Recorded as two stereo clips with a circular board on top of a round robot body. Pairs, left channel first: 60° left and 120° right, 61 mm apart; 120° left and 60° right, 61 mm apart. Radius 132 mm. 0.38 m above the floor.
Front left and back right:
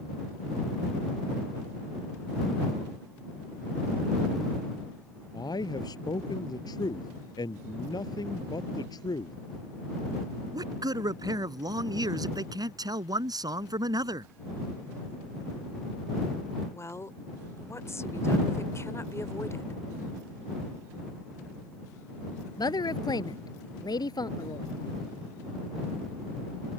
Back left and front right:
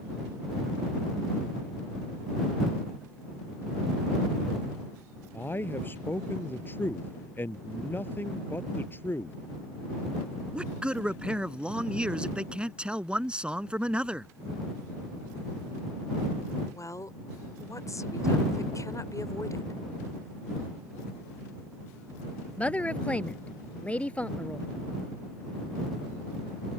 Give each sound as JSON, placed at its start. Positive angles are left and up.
{"t": 5.3, "sound": "a man speaking", "azimuth_deg": 65}
{"t": 10.5, "sound": "a man speaking", "azimuth_deg": -135}
{"t": 16.7, "sound": "a woman speaking", "azimuth_deg": 100}
{"t": 22.6, "sound": "a woman speaking", "azimuth_deg": 50}